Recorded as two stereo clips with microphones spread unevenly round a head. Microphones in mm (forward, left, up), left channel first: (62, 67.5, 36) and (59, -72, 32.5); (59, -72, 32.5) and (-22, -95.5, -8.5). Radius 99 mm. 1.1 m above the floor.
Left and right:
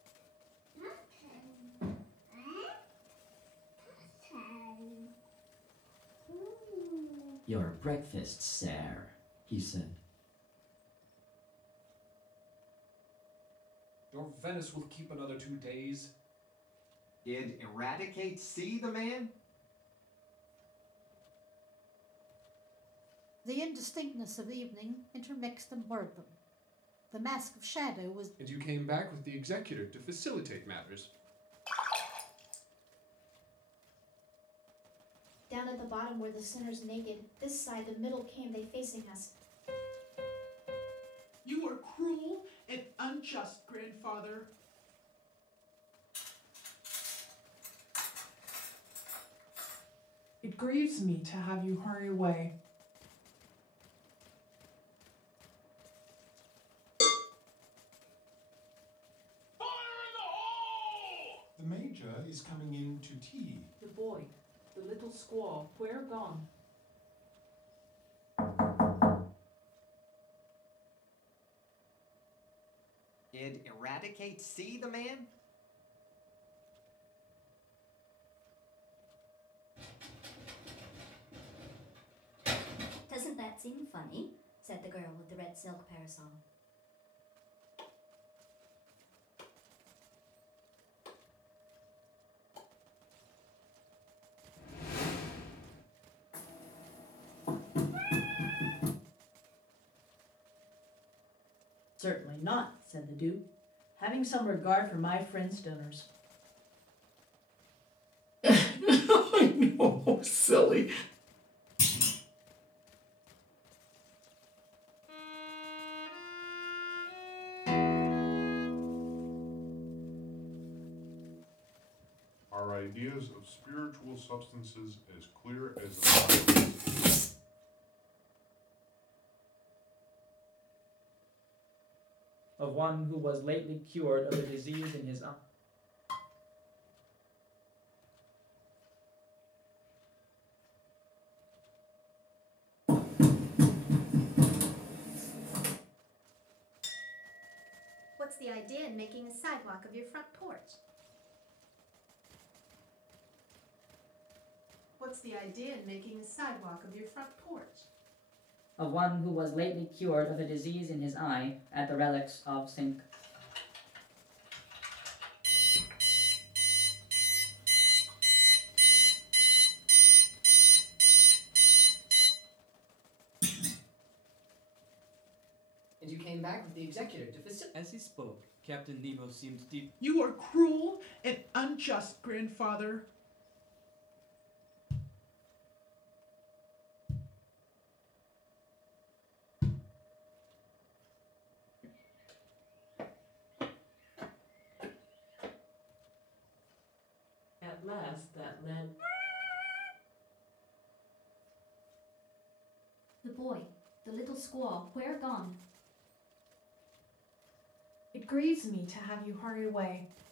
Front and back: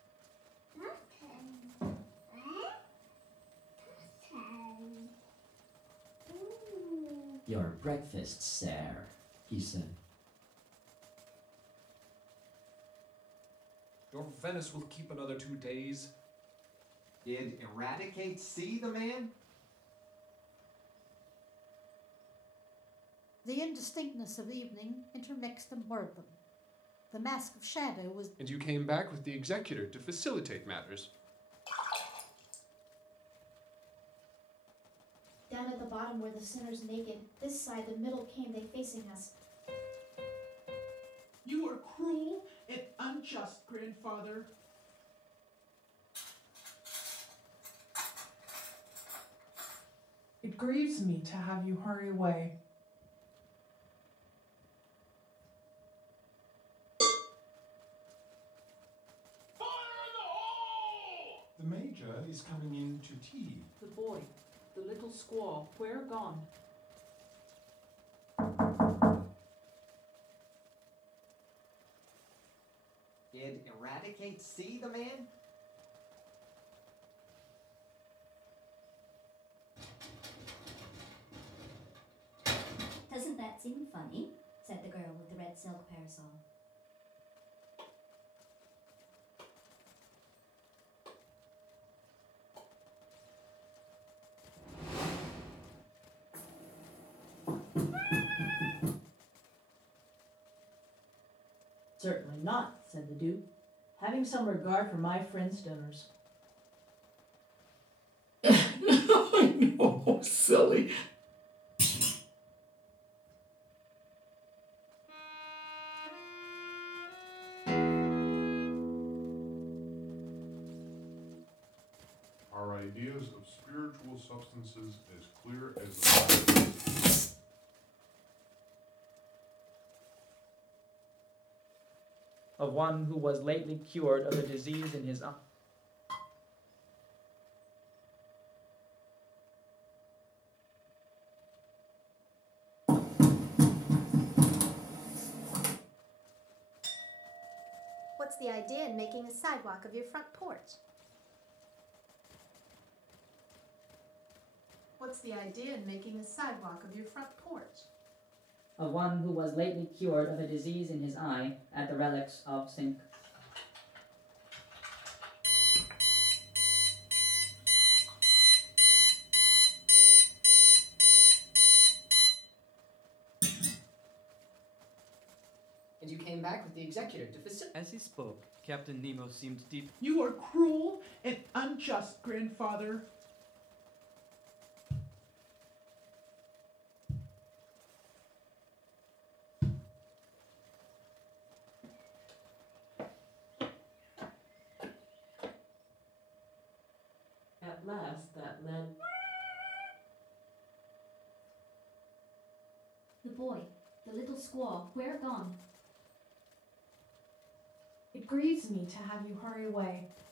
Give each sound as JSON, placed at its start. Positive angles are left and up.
{"t": 0.8, "sound": "a child speaking", "azimuth_deg": -95, "distance_m": 1.7}
{"t": 7.5, "sound": "a man speaking", "azimuth_deg": 145, "distance_m": 1.2}
{"t": 14.1, "sound": "a man speaking", "azimuth_deg": -85, "distance_m": 1.4}
{"t": 17.2, "sound": "a man speaking", "azimuth_deg": 125, "distance_m": 1.1}
{"t": 23.4, "sound": "a man speaking", "azimuth_deg": -50, "distance_m": 0.5}
{"t": 28.4, "sound": "a man speaking", "azimuth_deg": -85, "distance_m": 0.6}
{"t": 31.7, "sound": "a splash", "azimuth_deg": 5, "distance_m": 0.6}
{"t": 35.5, "sound": "a woman speaking", "azimuth_deg": 100, "distance_m": 2.5}
{"t": 39.7, "sound": "a piano", "azimuth_deg": 145, "distance_m": 0.7}
{"t": 41.5, "sound": "a woman speaking", "azimuth_deg": 95, "distance_m": 1.3}
{"t": 46.1, "sound": "cutlery clinking", "azimuth_deg": 90, "distance_m": 3.0}
{"t": 50.4, "sound": "a woman speaking", "azimuth_deg": 135, "distance_m": 1.4}
{"t": 57.0, "sound": "a cowbell", "azimuth_deg": 125, "distance_m": 0.7}
{"t": 59.6, "sound": "a man speaking", "azimuth_deg": 155, "distance_m": 1.2}
{"t": 61.6, "sound": "a man speaking", "azimuth_deg": 120, "distance_m": 2.5}
{"t": 63.8, "sound": "a woman speaking", "azimuth_deg": -75, "distance_m": 1.0}
{"t": 68.4, "sound": "knocking", "azimuth_deg": 95, "distance_m": 3.0}
{"t": 73.3, "sound": "a man speaking", "azimuth_deg": 95, "distance_m": 0.6}
{"t": 79.8, "sound": "a rattle", "azimuth_deg": -140, "distance_m": 1.1}
{"t": 83.1, "sound": "a woman speaking", "azimuth_deg": 110, "distance_m": 1.4}
{"t": 87.8, "sound": "chopping", "azimuth_deg": 85, "distance_m": 2.5}
{"t": 94.6, "sound": "a whoosh", "azimuth_deg": 90, "distance_m": 0.7}
{"t": 96.3, "sound": "knocking", "azimuth_deg": 95, "distance_m": 2.5}
{"t": 97.9, "sound": "singing", "azimuth_deg": -105, "distance_m": 1.5}
{"t": 102.0, "sound": "a woman speaking", "azimuth_deg": 90, "distance_m": 1.1}
{"t": 108.4, "sound": "a giggle", "azimuth_deg": -175, "distance_m": 1.1}
{"t": 111.8, "sound": "a clunk", "azimuth_deg": 130, "distance_m": 2.0}
{"t": 115.1, "sound": "a violin", "azimuth_deg": 120, "distance_m": 2.5}
{"t": 117.7, "sound": "a guitar", "azimuth_deg": 80, "distance_m": 2.0}
{"t": 122.5, "sound": "a man speaking", "azimuth_deg": 75, "distance_m": 1.1}
{"t": 125.8, "sound": "tape being pulled", "azimuth_deg": -150, "distance_m": 0.6}
{"t": 132.6, "sound": "a man speaking", "azimuth_deg": -95, "distance_m": 0.6}
{"t": 134.3, "sound": "a splash", "azimuth_deg": -120, "distance_m": 1.6}
{"t": 136.1, "sound": "dishes clattering", "azimuth_deg": 80, "distance_m": 2.5}
{"t": 142.9, "sound": "knocking", "azimuth_deg": -120, "distance_m": 1.2}
{"t": 146.8, "sound": "a clink", "azimuth_deg": 105, "distance_m": 2.5}
{"t": 148.2, "sound": "a woman speaking", "azimuth_deg": -115, "distance_m": 0.6}
{"t": 155.0, "sound": "a woman speaking", "azimuth_deg": -135, "distance_m": 1.8}
{"t": 158.8, "sound": "a man speaking", "azimuth_deg": 90, "distance_m": 1.0}
{"t": 163.1, "sound": "typing on a keyboard", "azimuth_deg": 95, "distance_m": 2.0}
{"t": 165.4, "sound": "an alarm clock", "azimuth_deg": -85, "distance_m": 0.9}
{"t": 173.4, "sound": "a clunk", "azimuth_deg": -160, "distance_m": 0.9}
{"t": 176.0, "sound": "a man speaking", "azimuth_deg": -150, "distance_m": 1.3}
{"t": 177.7, "sound": "a man speaking", "azimuth_deg": -120, "distance_m": 0.5}
{"t": 180.0, "sound": "a woman speaking", "azimuth_deg": 120, "distance_m": 0.6}
{"t": 184.9, "sound": "a thud", "azimuth_deg": 50, "distance_m": 1.1}
{"t": 191.8, "sound": "footsteps", "azimuth_deg": 120, "distance_m": 1.3}
{"t": 197.6, "sound": "a woman speaking", "azimuth_deg": 80, "distance_m": 2.0}
{"t": 199.0, "sound": "singing", "azimuth_deg": 90, "distance_m": 0.6}
{"t": 203.2, "sound": "a woman speaking", "azimuth_deg": 70, "distance_m": 1.4}
{"t": 208.1, "sound": "a woman speaking", "azimuth_deg": 85, "distance_m": 1.4}